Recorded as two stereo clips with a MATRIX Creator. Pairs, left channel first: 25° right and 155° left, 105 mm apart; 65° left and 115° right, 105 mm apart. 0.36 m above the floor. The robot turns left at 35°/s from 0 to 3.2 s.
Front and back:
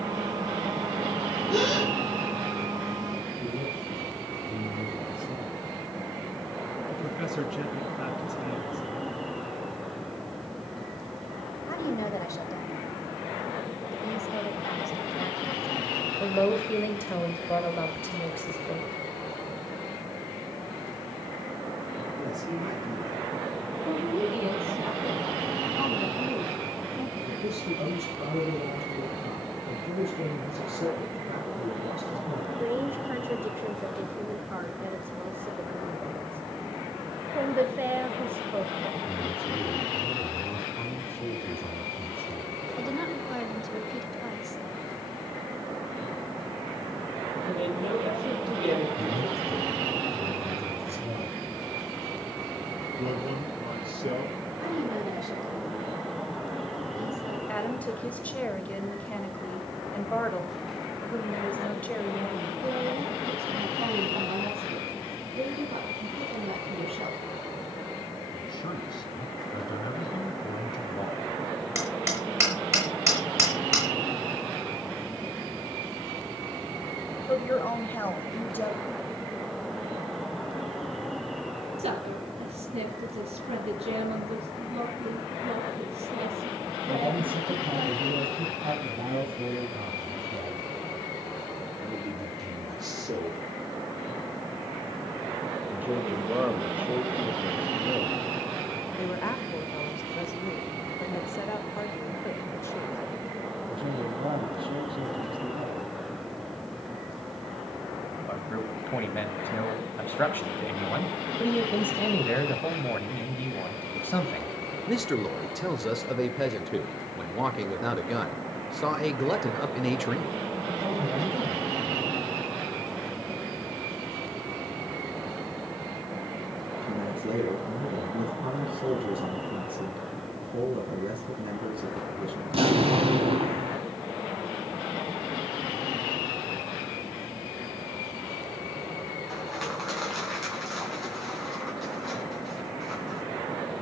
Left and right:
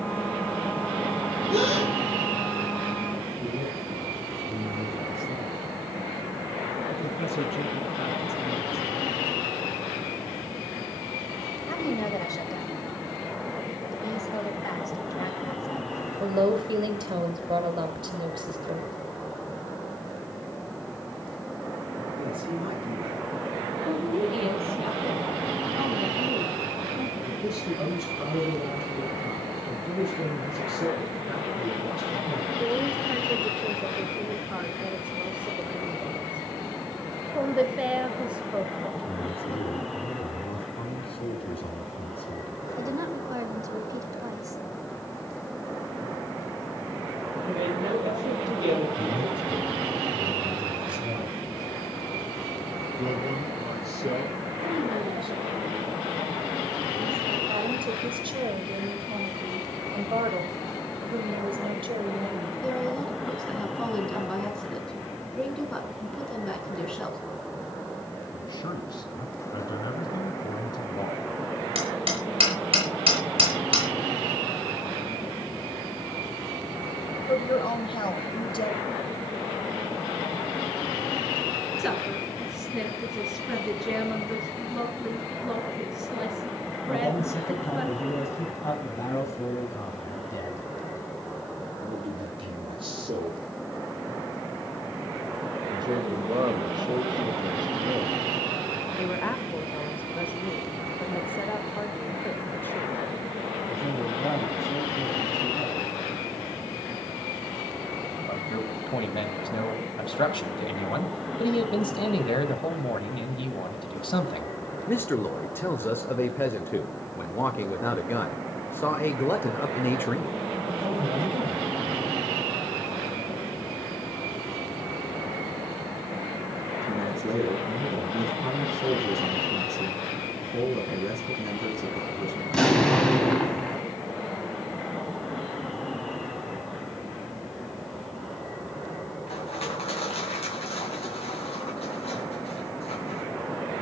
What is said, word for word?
do you know that I shut down? He's headed fast and tracked outside. The low, feeling tones brought a lump to Nix's throat. What's he like? Oh, he is. Oh, this is probably the last day of time. The first one has accepted the fact that he lost his head. Strange contradictions of the human heart at its most sublime moment. Combeferre has spoken. That's weird. I never heard how many soldiers on the front seat. I did not require him to repeat it twice. He made no effort to get it. He looked good. His life. Blood on it myself. How do you know that I shut down? Adam took his chair again mechanically, and Bartle, for whom there was no chair remaining. There are a lot of folks that have fallen down by accident. Bring them up and put them back in their shelter. I'm sure you, sir. I've done everything according to law. Of your own hell, you devil. Tucker has sniffed at a spread the jam on this lovely, lovely slice of bread. And then the second time the hero picked up the barrel full of gunfire dead. I will redeem my soul. And Jacob Bartle, so too affects the other. They were affable fellows and resolute, but had set out hardly equipped for the chase. And Jacob Bartle, so too affects the other. A group of twenty men was no obstruction to anyone, but he had been standing there the whole morning and he wanted to do something. Mister Lloyd tells us of a peasant who, when walking without a guide, saw a glutton up in a tree. Oh, I like that. A few minutes later, another with armed soldiers on the front seat, full of arrested members of the division.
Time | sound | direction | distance
1.5 | a gasp | 105° right | 4 m
3.4 | a man speaking | 175° right | 9 m
6.9 | a man speaking | 75° left | 4 m
11.7 | a woman speaking | 25° left | 2 m
16.2 | a woman speaking | 90° right | 1.5 m
22.2 | a man speaking | 150° right | 4.5 m
23.9 | a woman speaking | 135° right | 8 m
27.2 | a man speaking | 175° left | 6 m
32.6 | a woman speaking | 175° right | 0.9 m
39.0 | a man speaking | 45° left | 4.5 m
42.8 | a woman speaking | 110° right | 1.3 m
47.4 | a woman speaking | 165° right | 8.5 m
49.0 | a man speaking | 165° left | 6 m
53.0 | a man speaking | 170° right | 6.5 m
54.6 | a woman speaking | 150° right | 6.5 m
57.5 | a woman speaking | 95° right | 1.6 m
62.6 | a woman speaking | 150° left | 4.5 m
68.3 | a man speaking | 25° left | 3.5 m
71.8 | hammering | 140° right | 5.5 m
77.3 | a woman speaking | 45° left | 1.8 m
81.8 | a woman speaking | 160° left | 5 m
86.9 | a man speaking | 130° left | 3 m
91.8 | a man speaking | 150° right | 6.5 m
95.7 | a man speaking | 135° right | 1.7 m
99.0 | a woman speaking | 15° left | 1.4 m
103.7 | a man speaking | 130° left | 2.5 m
108.3 | a man speaking | 45° left | 2.5 m
114.9 | a man speaking | 75° left | 0.8 m
120.6 | a man speaking | 145° right | 7 m
126.8 | a man speaking | 175° right | 4 m
132.4 | an explosion | 150° left | 2.5 m
139.3 | crushing | 65° left | 3.5 m